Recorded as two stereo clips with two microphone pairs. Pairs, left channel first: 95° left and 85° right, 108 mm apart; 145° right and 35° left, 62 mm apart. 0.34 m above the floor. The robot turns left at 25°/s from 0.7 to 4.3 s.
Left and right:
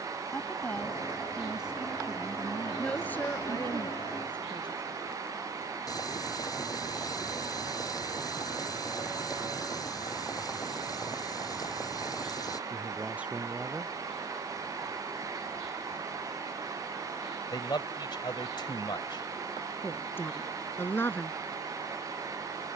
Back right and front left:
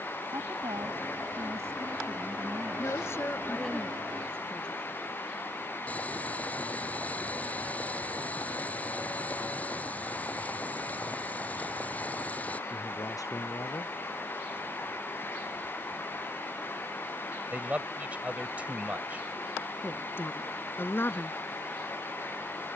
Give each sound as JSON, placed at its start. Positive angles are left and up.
{"t": 0.3, "sound": "a woman speaking", "azimuth_deg": 25}
{"t": 2.8, "sound": "a woman speaking", "azimuth_deg": 180}
{"t": 5.9, "sound": "boiling", "azimuth_deg": 150}
{"t": 12.7, "sound": "a man speaking", "azimuth_deg": -165}
{"t": 17.5, "sound": "a man speaking", "azimuth_deg": 95}
{"t": 19.8, "sound": "a woman speaking", "azimuth_deg": 165}